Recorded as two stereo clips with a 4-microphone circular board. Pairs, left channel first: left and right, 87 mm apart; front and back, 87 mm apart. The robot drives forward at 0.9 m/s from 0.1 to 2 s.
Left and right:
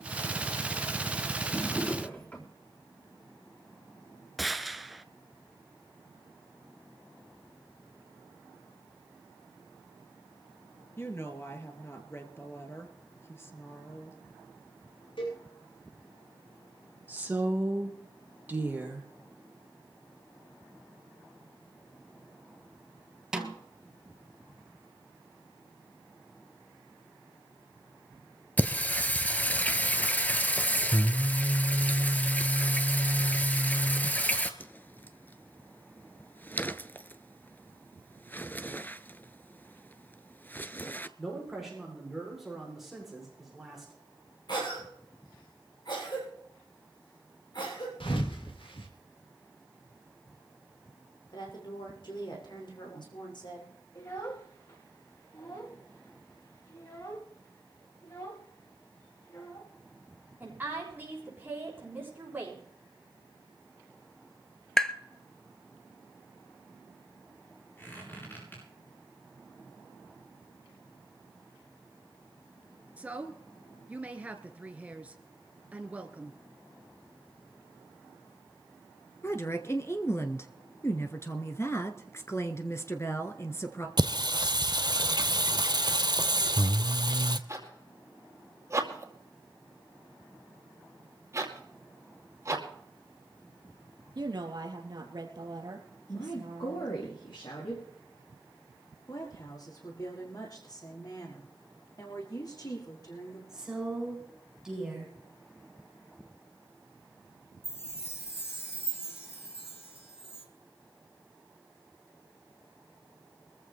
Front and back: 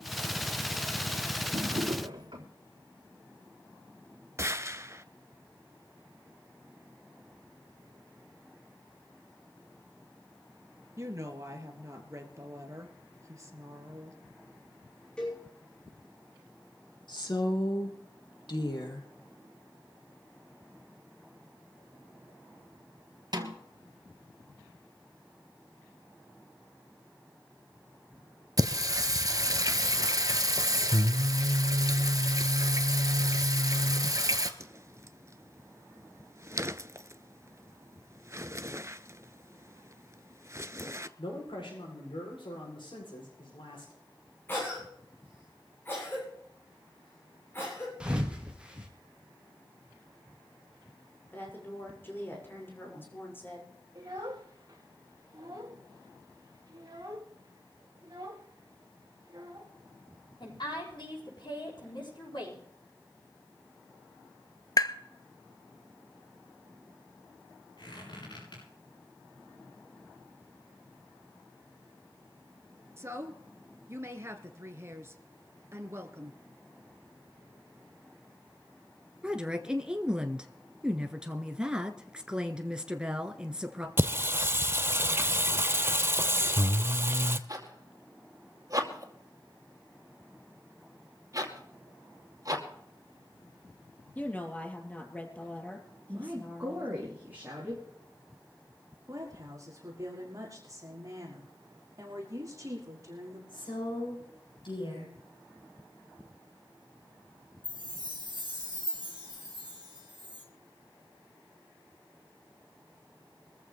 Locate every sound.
1.5 s a drawer: 155° left, 3.5 m; by 2.5 s 160° left, 4 m
4.4 s a gunshot: straight behind, 0.7 m
11.0 s a woman speaking: 140° left, 2.5 m
15.2 s a cowbell: 80° left, 8.5 m
17.1 s a woman speaking: 20° right, 3 m
23.3 s a snare drum: 170° right, 2.5 m
28.6 s singing: 155° left, 1.2 m
34.6 s a whoosh: 145° left, 0.6 m
41.2 s a man speaking: straight ahead, 7.5 m
44.5 s a cough: 65° left, 8 m
48.0 s a thud: 100° left, 4 m
51.3 s a woman speaking: 65° left, 6 m
54.0 s a child speaking: 130° left, 8 m
60.4 s a woman speaking: 20° right, 7 m
64.8 s tapping: 10° left, 1.0 m
67.8 s a squeak: 25° left, 8.5 m
73.0 s a woman speaking: 150° right, 1.4 m
79.2 s a woman speaking: 105° left, 1.2 m
84.0 s singing: 120° right, 0.7 m
87.5 s a zipper: 140° right, 2.5 m
94.2 s a woman speaking: 70° right, 3 m
96.1 s a woman speaking: 110° left, 5 m
99.1 s a woman speaking: 130° left, 5.5 m
103.5 s a woman speaking: 5° right, 9 m
107.6 s a chime: 150° left, 2.5 m